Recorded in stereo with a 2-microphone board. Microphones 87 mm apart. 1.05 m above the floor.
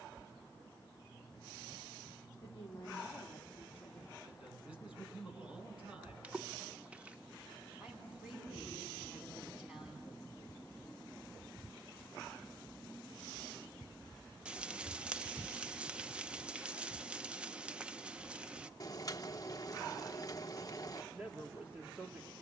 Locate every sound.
2.4 s a woman speaking: 30° left (ahead or behind), 1.8 m
4.2 s a man speaking: 15° right (ahead or behind), 9 m
6.2 s a splash: 15° right (ahead or behind), 0.7 m
7.8 s a woman speaking: 10° right (ahead or behind), 9 m
14.4 s frying: 10° right (ahead or behind), 0.6 m
18.8 s boiling: 40° left (ahead or behind), 1.0 m
21.1 s a man speaking: 10° right (ahead or behind), 2.0 m